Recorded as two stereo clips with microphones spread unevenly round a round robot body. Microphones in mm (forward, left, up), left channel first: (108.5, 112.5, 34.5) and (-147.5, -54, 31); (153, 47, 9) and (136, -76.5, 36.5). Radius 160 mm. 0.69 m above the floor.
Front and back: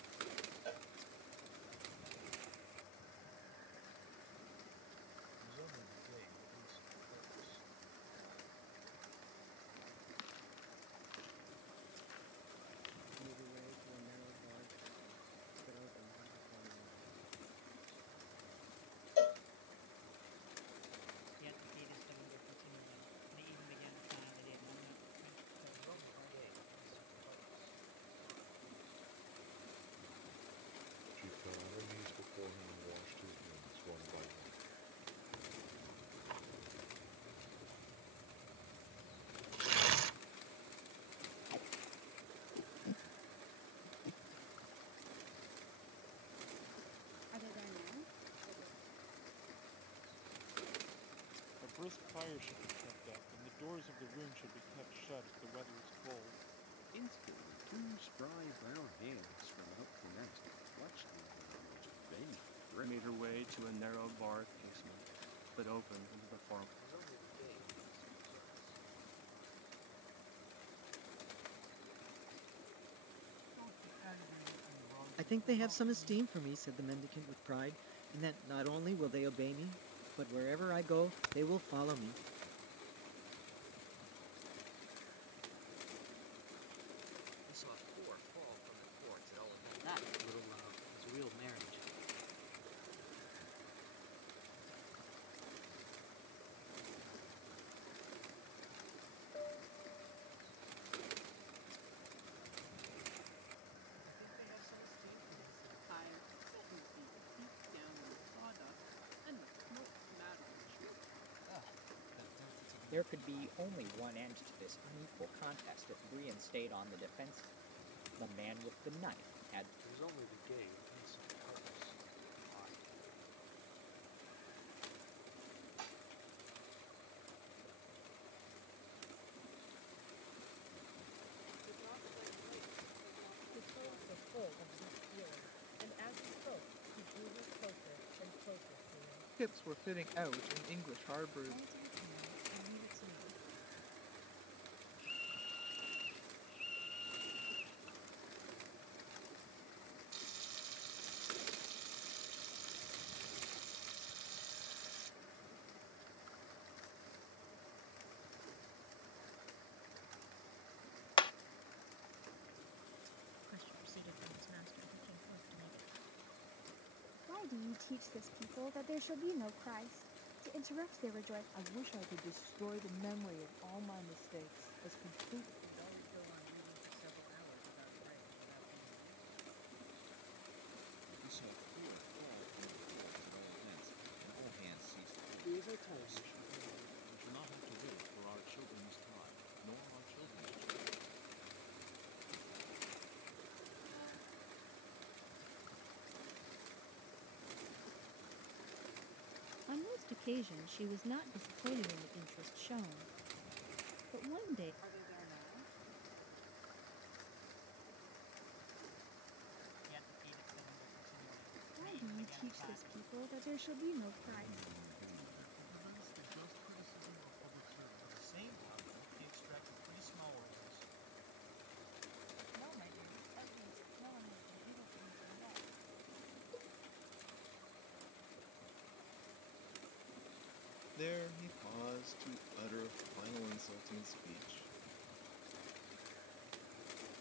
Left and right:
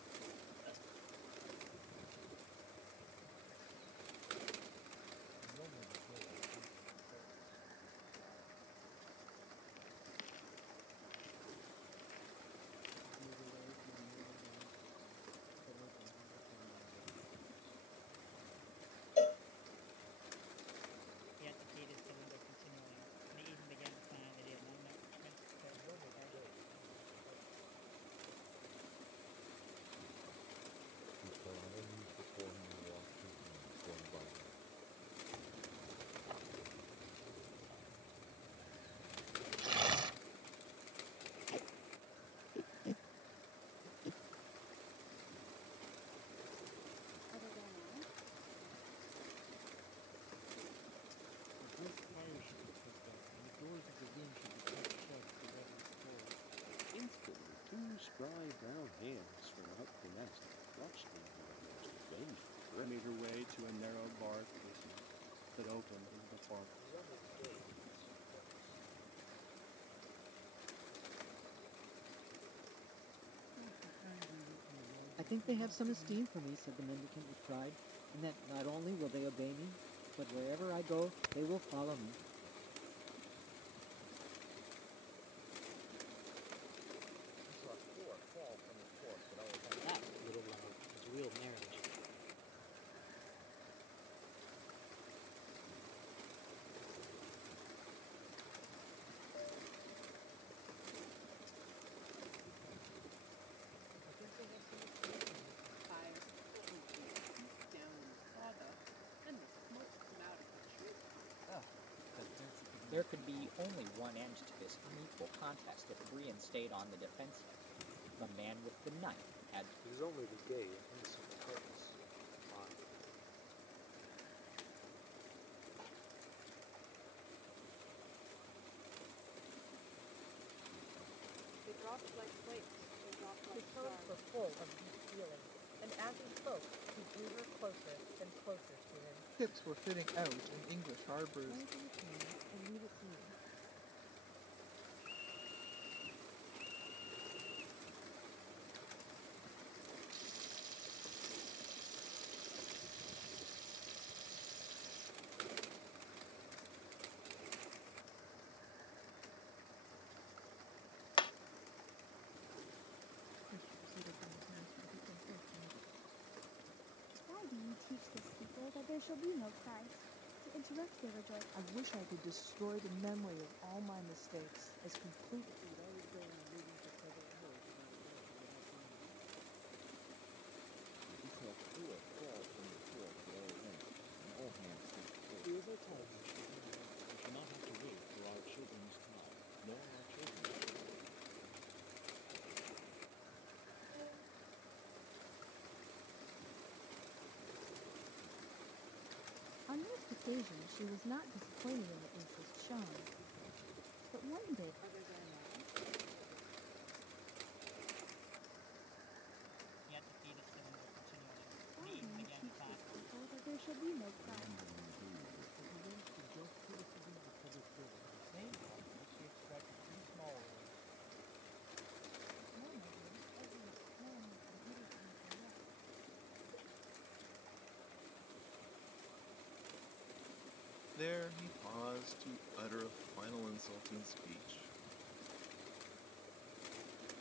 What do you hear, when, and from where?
0.7 s a cowbell: 140° right
5.4 s a man speaking: 160° left
9.8 s footsteps: 70° left; by 13.0 s 80° left
13.2 s a man speaking: 150° left
19.2 s a cowbell: 60° left
21.4 s a man speaking: 70° left
25.7 s a man speaking: 155° right
31.2 s a man speaking: 155° left
35.3 s tearing paper: 115° right
41.5 s tape being pulled: 60° left
47.3 s a woman speaking: 155° left
51.6 s a man speaking: 120° left
56.9 s a man speaking: 60° left
62.8 s a man speaking: 125° right
66.8 s a man speaking: 70° left
73.6 s a man speaking: 145° right
75.2 s a man speaking: 155° right
81.2 s snoring: 105° right
87.5 s a man speaking: 175° left
89.8 s a man speaking: 65° left
99.3 s a piano: 105° left
104.1 s a man speaking: 150° right
105.9 s a woman speaking: 105° right
111.5 s a man speaking: 15° left
112.9 s a man speaking: 110° right
119.8 s a man speaking: 20° left
125.8 s dishes clattering: straight behind
131.7 s a woman speaking: 20° right
133.6 s a woman speaking: 35° right
139.4 s a woman speaking: 70° right
141.5 s a woman speaking: 170° right
145.0 s a scream: 120° left
150.1 s frying: 105° right
161.2 s hammering: 105° left
163.4 s a woman speaking: 145° right
167.3 s a woman speaking: 135° left
171.5 s a woman speaking: 40° right
175.6 s a man speaking: 160° right
181.2 s a man speaking: straight behind
185.4 s a woman speaking: 90° left
187.1 s a man speaking: 75° left
193.9 s a violin: 100° right
199.7 s a woman speaking: 145° right
204.8 s a woman speaking: 115° right
209.9 s a man speaking: 50° left
211.8 s a woman speaking: 160° left
214.1 s a man speaking: 150° right
215.6 s a man speaking: 165° right
218.0 s a man speaking: 175° left
222.6 s a woman speaking: 160° right
226.5 s a cowbell: 120° left
231.0 s a man speaking: 45° left